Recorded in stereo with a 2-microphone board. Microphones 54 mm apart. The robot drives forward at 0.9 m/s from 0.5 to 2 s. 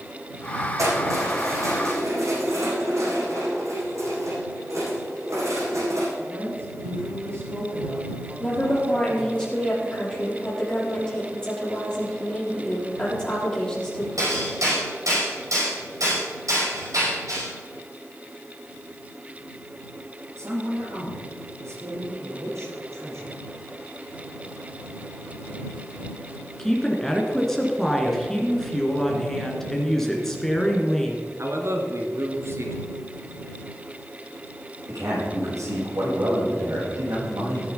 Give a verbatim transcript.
Never before in the history of the country had the government taken such a wise and humane view of its obligations to the people. Somewhere out is hidden a rich treasure. Keep an adequate supply of heating fuel on hand and use it sparingly. However, we will see. The cat, who could see quite well in there, did not mind.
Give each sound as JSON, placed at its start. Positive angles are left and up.
{"t": 0.8, "sound": "keys jangling", "side_deg": -70, "distance_m": 5.5}
{"t": 6.2, "sound": "a woman speaking", "side_deg": -50, "distance_m": 3.5}
{"t": 8.4, "sound": "a woman speaking", "side_deg": 20, "distance_m": 5.5}
{"t": 14.2, "sound": "hammering", "side_deg": -75, "distance_m": 5.5}
{"t": 20.4, "sound": "a woman speaking", "side_deg": -60, "distance_m": 4.5}
{"t": 26.6, "sound": "a woman speaking", "side_deg": 5, "distance_m": 2.0}
{"t": 31.4, "sound": "a man speaking", "side_deg": -55, "distance_m": 2.0}
{"t": 34.9, "sound": "a man speaking", "side_deg": -70, "distance_m": 6.0}